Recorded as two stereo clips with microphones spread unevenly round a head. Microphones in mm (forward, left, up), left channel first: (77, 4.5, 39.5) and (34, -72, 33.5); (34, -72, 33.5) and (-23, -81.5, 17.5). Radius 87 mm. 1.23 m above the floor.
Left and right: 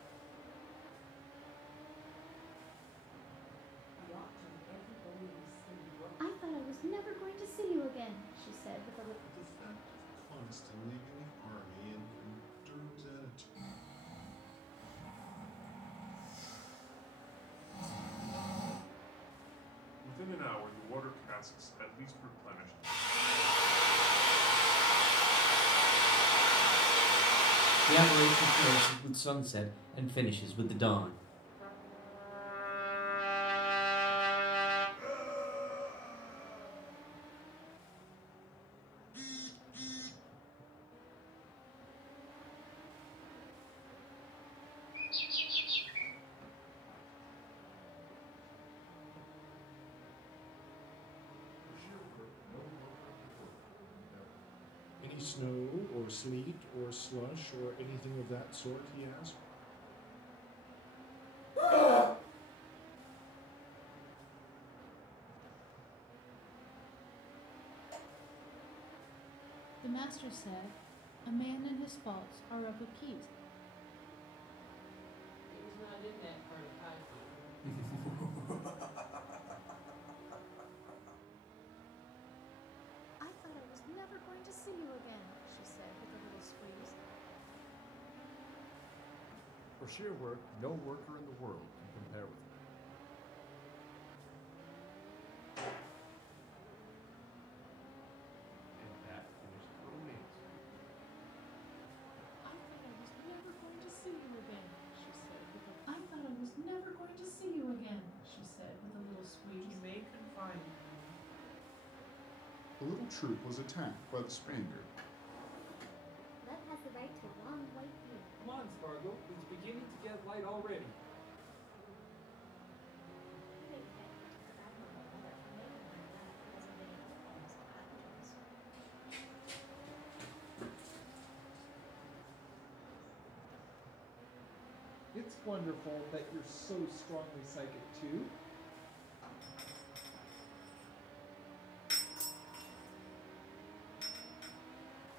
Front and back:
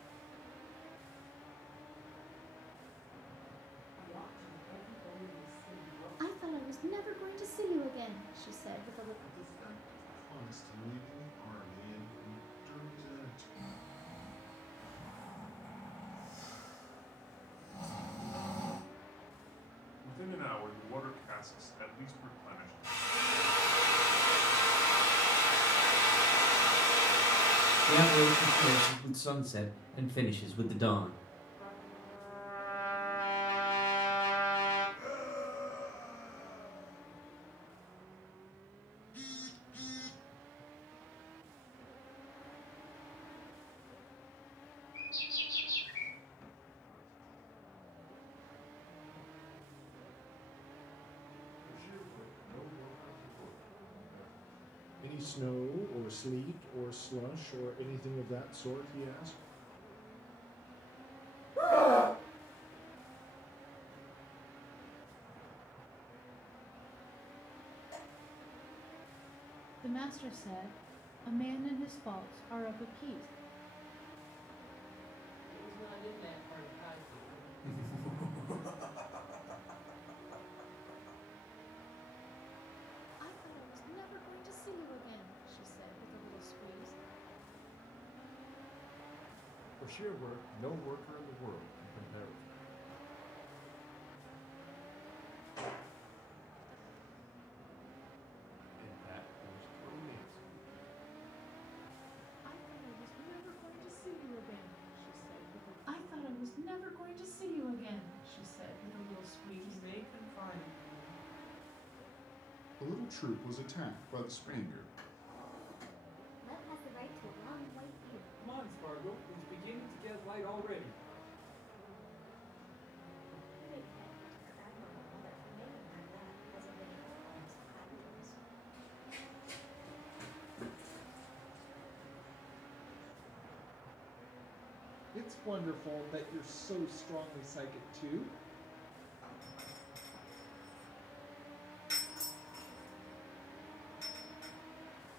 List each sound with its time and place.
4.0 s a woman speaking: 10° left, 2 m
6.2 s a woman speaking: 160° left, 0.5 m
9.2 s a man speaking: 50° left, 3.5 m
13.6 s snoring: 60° left, 2.5 m
20.0 s a man speaking: 10° left, 2 m
22.8 s a drill: 30° left, 3 m
27.9 s a man speaking: 30° left, 1.1 m
31.6 s a trumpet: 50° left, 3.5 m
35.0 s a shout: straight ahead, 2.5 m
39.1 s a phone buzzing: 10° left, 0.6 m
44.9 s a bird: 30° left, 4.5 m
51.7 s a man speaking: 40° left, 5 m
55.0 s a man speaking: 45° left, 1.0 m
61.6 s a scream: 80° left, 0.6 m
67.9 s dripping: 20° left, 3 m
69.8 s a woman speaking: 95° left, 0.6 m
75.5 s a woman speaking: 5° left, 2.5 m
77.6 s laughter: 50° left, 2.5 m
83.2 s a woman speaking: 5° left, 0.9 m
89.8 s a man speaking: 15° left, 0.8 m
95.6 s a gunshot: 25° left, 2 m
98.8 s a man speaking: 160° left, 1.2 m
102.4 s a woman speaking: 75° left, 0.8 m
105.9 s a woman speaking: 110° left, 1.3 m
109.6 s a woman speaking: 5° right, 2.5 m
112.8 s a man speaking: 15° left, 1.2 m
115.0 s a drawer: 25° left, 5 m
116.4 s a woman speaking: 15° left, 0.8 m
118.4 s a man speaking: 30° left, 4 m
123.6 s a woman speaking: 15° left, 3.5 m
128.7 s running footsteps: 65° left, 1.9 m; by 133.3 s 30° left, 4.5 m
135.1 s a woman speaking: 135° left, 0.6 m
139.2 s a doorbell: 25° left, 3 m